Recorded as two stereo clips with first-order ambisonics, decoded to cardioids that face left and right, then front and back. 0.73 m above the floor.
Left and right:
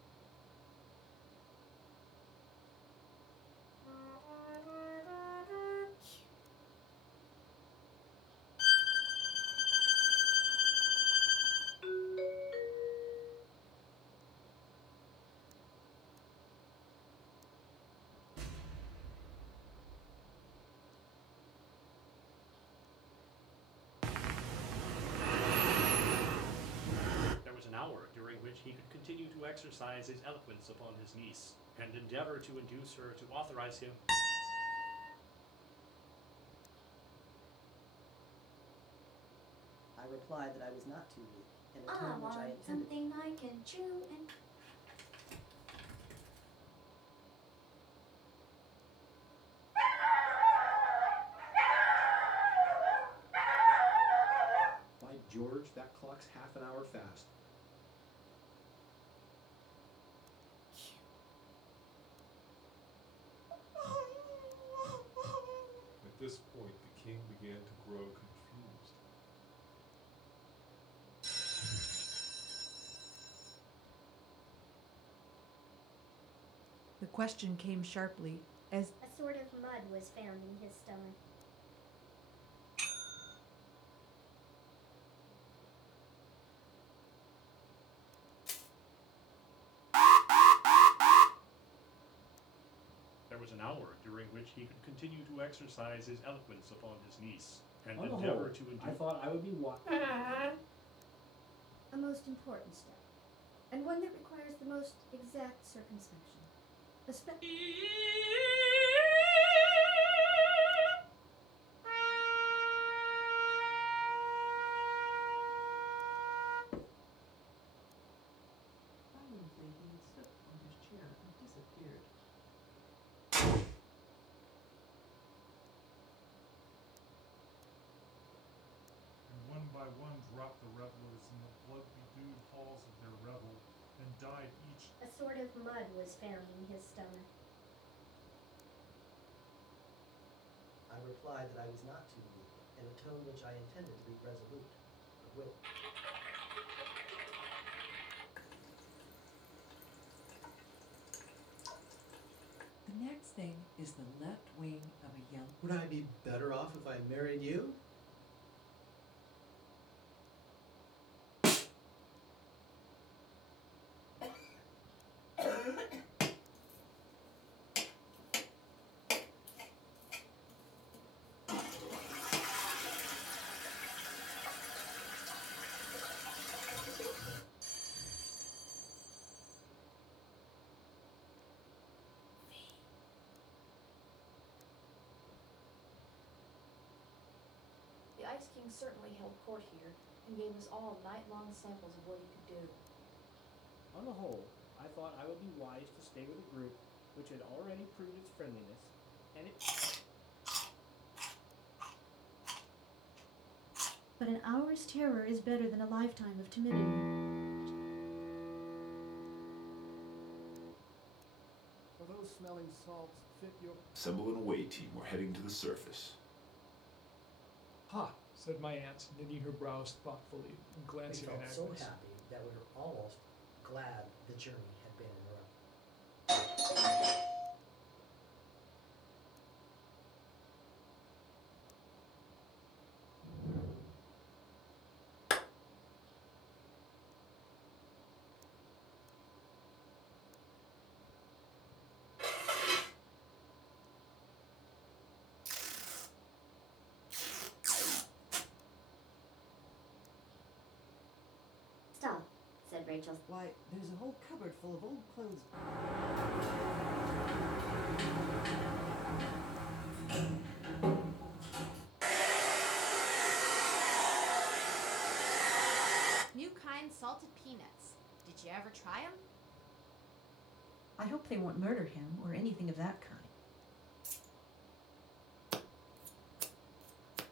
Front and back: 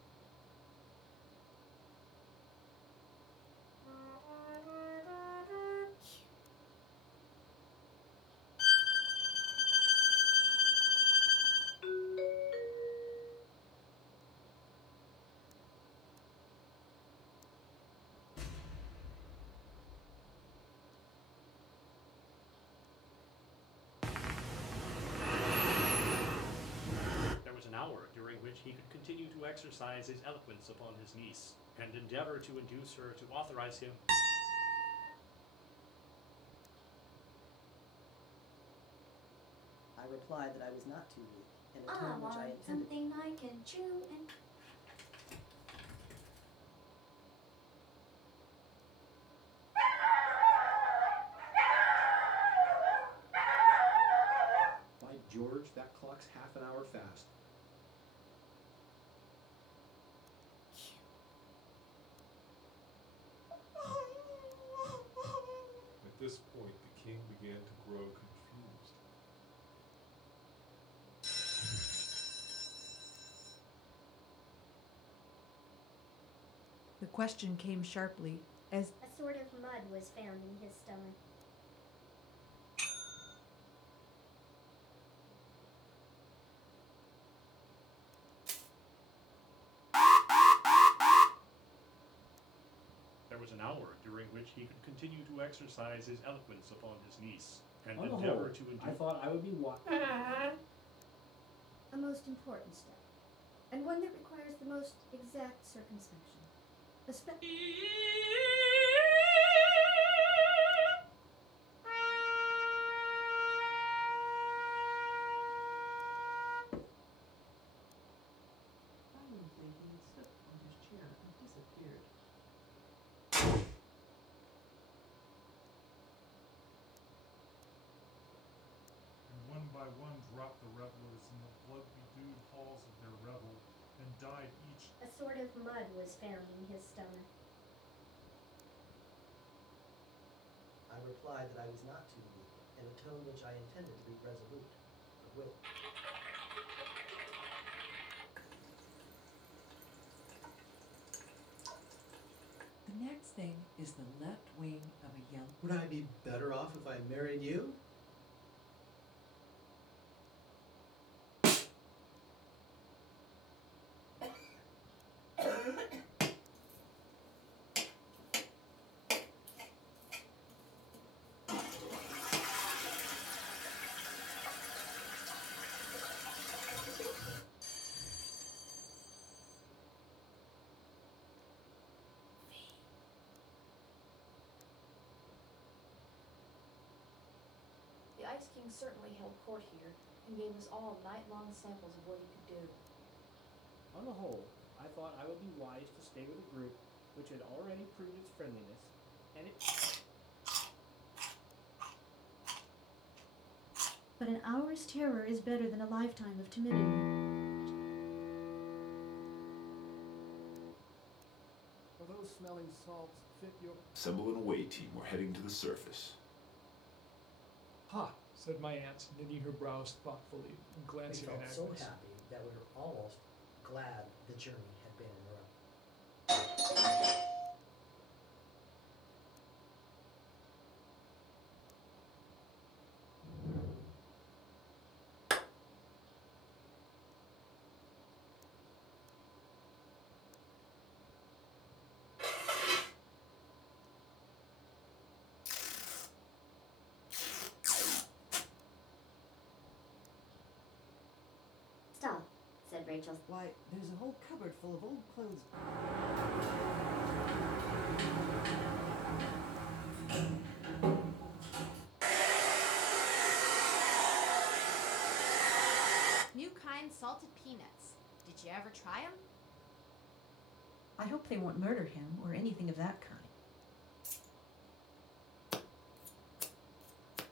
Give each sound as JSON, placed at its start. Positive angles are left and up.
{"t": 3.8, "sound": "a flute", "azimuth_deg": -155, "distance_m": 0.7}
{"t": 6.0, "sound": "whispering", "azimuth_deg": 45, "distance_m": 1.0}
{"t": 8.6, "sound": "a violin", "azimuth_deg": 50, "distance_m": 0.7}
{"t": 11.8, "sound": "a doorbell", "azimuth_deg": 5, "distance_m": 1.3}
{"t": 18.4, "sound": "an explosion", "azimuth_deg": -70, "distance_m": 1.4}
{"t": 24.0, "sound": "breathing", "azimuth_deg": -105, "distance_m": 0.5}
{"t": 27.4, "sound": "a man speaking", "azimuth_deg": -35, "distance_m": 1.1}
{"t": 34.1, "sound": "a piano", "azimuth_deg": 165, "distance_m": 1.0}
{"t": 40.0, "sound": "a man speaking", "azimuth_deg": -5, "distance_m": 0.8}
{"t": 41.9, "sound": "a woman speaking", "azimuth_deg": -125, "distance_m": 2.5}
{"t": 44.3, "sound": "crumpling", "azimuth_deg": -70, "distance_m": 1.6}
{"t": 49.8, "sound": "a dog barking", "azimuth_deg": -145, "distance_m": 0.9}
{"t": 55.0, "sound": "a man speaking", "azimuth_deg": 175, "distance_m": 1.2}
{"t": 60.7, "sound": "whispering", "azimuth_deg": -45, "distance_m": 1.1}
{"t": 63.5, "sound": "crying", "azimuth_deg": -95, "distance_m": 0.8}
{"t": 66.0, "sound": "a man speaking", "azimuth_deg": 180, "distance_m": 1.6}
{"t": 71.2, "sound": "a bell", "azimuth_deg": -60, "distance_m": 2.5}
{"t": 77.0, "sound": "a woman speaking", "azimuth_deg": -50, "distance_m": 0.5}
{"t": 79.0, "sound": "a woman speaking", "azimuth_deg": -105, "distance_m": 1.3}
{"t": 82.8, "sound": "a bell", "azimuth_deg": -135, "distance_m": 2.5}
{"t": 88.5, "sound": "crushing", "azimuth_deg": 150, "distance_m": 0.7}
{"t": 89.9, "sound": "an alarm", "azimuth_deg": -90, "distance_m": 0.5}
{"t": 93.3, "sound": "a man speaking", "azimuth_deg": 160, "distance_m": 0.9}
{"t": 98.0, "sound": "a man speaking", "azimuth_deg": 0, "distance_m": 0.9}
{"t": 99.8, "sound": "a squeak", "azimuth_deg": -160, "distance_m": 0.7}
{"t": 101.9, "sound": "a woman speaking", "azimuth_deg": -110, "distance_m": 0.8}
{"t": 107.4, "sound": "singing", "azimuth_deg": -150, "distance_m": 1.5}
{"t": 111.8, "sound": "a trumpet", "azimuth_deg": -100, "distance_m": 1.4}
{"t": 116.7, "sound": "a crack", "azimuth_deg": 60, "distance_m": 0.7}
{"t": 119.1, "sound": "a woman speaking", "azimuth_deg": 150, "distance_m": 1.6}
{"t": 123.3, "sound": "a gunshot", "azimuth_deg": -115, "distance_m": 1.7}
{"t": 129.3, "sound": "a man speaking", "azimuth_deg": -60, "distance_m": 2.5}
{"t": 135.0, "sound": "a woman speaking", "azimuth_deg": -110, "distance_m": 2.0}
{"t": 140.9, "sound": "a man speaking", "azimuth_deg": -165, "distance_m": 1.6}
{"t": 145.6, "sound": "typing on a keyboard", "azimuth_deg": -125, "distance_m": 0.8}
{"t": 148.4, "sound": "a running tap", "azimuth_deg": 130, "distance_m": 1.0}
{"t": 152.9, "sound": "a woman speaking", "azimuth_deg": 75, "distance_m": 0.8}
{"t": 155.6, "sound": "a man speaking", "azimuth_deg": -115, "distance_m": 1.8}
{"t": 161.4, "sound": "a snare drum", "azimuth_deg": -160, "distance_m": 0.8}
{"t": 164.2, "sound": "a cough", "azimuth_deg": 145, "distance_m": 0.9}
{"t": 166.2, "sound": "chopping", "azimuth_deg": 110, "distance_m": 1.3}
{"t": 171.5, "sound": "a toilet flushing", "azimuth_deg": 50, "distance_m": 1.1}
{"t": 177.6, "sound": "a bell", "azimuth_deg": -65, "distance_m": 1.4}
{"t": 182.4, "sound": "whispering", "azimuth_deg": 145, "distance_m": 1.6}
{"t": 188.2, "sound": "a woman speaking", "azimuth_deg": -125, "distance_m": 2.0}
{"t": 193.9, "sound": "a man speaking", "azimuth_deg": 120, "distance_m": 0.7}
{"t": 199.6, "sound": "chewing", "azimuth_deg": -170, "distance_m": 0.8}
{"t": 204.2, "sound": "a woman speaking", "azimuth_deg": -90, "distance_m": 0.8}
{"t": 206.7, "sound": "a piano", "azimuth_deg": 10, "distance_m": 0.6}
{"t": 212.0, "sound": "a man speaking", "azimuth_deg": -110, "distance_m": 0.9}
{"t": 213.9, "sound": "a man speaking", "azimuth_deg": -10, "distance_m": 1.1}
{"t": 217.9, "sound": "a man speaking", "azimuth_deg": 165, "distance_m": 0.8}
{"t": 221.1, "sound": "a man speaking", "azimuth_deg": -75, "distance_m": 1.9}
{"t": 226.3, "sound": "a doorbell", "azimuth_deg": -140, "distance_m": 1.8}
{"t": 233.2, "sound": "a whoosh", "azimuth_deg": -65, "distance_m": 1.5}
{"t": 235.3, "sound": "a clap", "azimuth_deg": 120, "distance_m": 1.0}
{"t": 242.2, "sound": "dishes clattering", "azimuth_deg": -125, "distance_m": 2.0}
{"t": 245.4, "sound": "tape being pulled", "azimuth_deg": -35, "distance_m": 0.7}
{"t": 251.9, "sound": "a woman speaking", "azimuth_deg": -65, "distance_m": 1.7}
{"t": 253.3, "sound": "a man speaking", "azimuth_deg": 15, "distance_m": 0.7}
{"t": 255.5, "sound": "a sliding door", "azimuth_deg": 180, "distance_m": 1.1}
{"t": 262.0, "sound": "a hair dryer", "azimuth_deg": -160, "distance_m": 0.5}
{"t": 266.3, "sound": "a woman speaking", "azimuth_deg": -50, "distance_m": 0.8}
{"t": 271.0, "sound": "a woman speaking", "azimuth_deg": 15, "distance_m": 1.1}
{"t": 274.0, "sound": "a dropped coin", "azimuth_deg": -125, "distance_m": 2.0}
{"t": 275.5, "sound": "scissors", "azimuth_deg": -75, "distance_m": 0.6}